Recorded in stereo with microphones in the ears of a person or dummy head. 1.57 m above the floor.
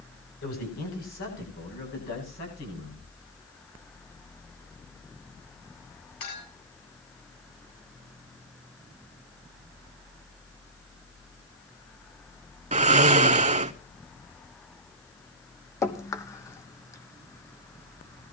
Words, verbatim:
It was the antiseptic odor of the dissecting room.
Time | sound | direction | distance
0.4 | a man speaking | 65° left (ahead or behind) | 7 m
6.2 | a clink | 65° left (ahead or behind) | 5 m
12.7 | snoring | 30° right (ahead or behind) | 0.8 m
15.8 | dripping | 15° left (ahead or behind) | 1.2 m